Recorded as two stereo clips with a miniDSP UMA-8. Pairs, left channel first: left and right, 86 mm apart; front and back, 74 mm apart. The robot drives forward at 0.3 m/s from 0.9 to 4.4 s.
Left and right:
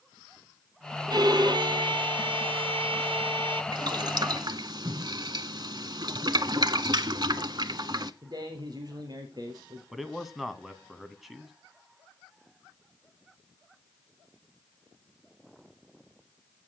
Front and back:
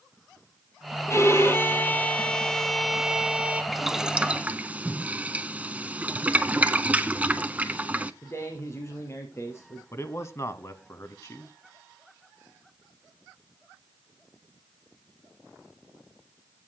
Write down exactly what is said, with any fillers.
Today, his usually merry face was... But it was not left for her to choose.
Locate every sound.
1.1 s a violin: 50° right, 0.9 m; by 3.6 s 110° right, 0.7 m
3.7 s boiling: 90° right, 0.6 m; by 8.1 s 110° right, 0.7 m
8.2 s a man speaking: 55° right, 3 m
9.9 s a man speaking: 5° right, 1.2 m